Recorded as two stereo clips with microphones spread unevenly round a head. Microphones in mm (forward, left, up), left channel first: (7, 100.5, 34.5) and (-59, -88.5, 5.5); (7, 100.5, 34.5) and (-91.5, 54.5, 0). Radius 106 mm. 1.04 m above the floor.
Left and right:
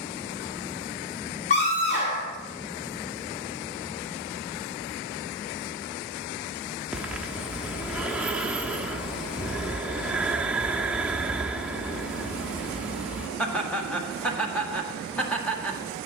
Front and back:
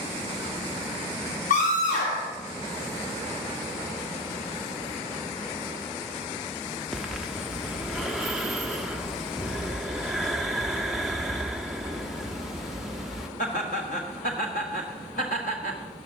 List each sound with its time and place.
1.5 s a scream: 10° left, 1.4 m
6.9 s breathing: 5° right, 0.5 m
13.4 s laughter: 15° right, 1.5 m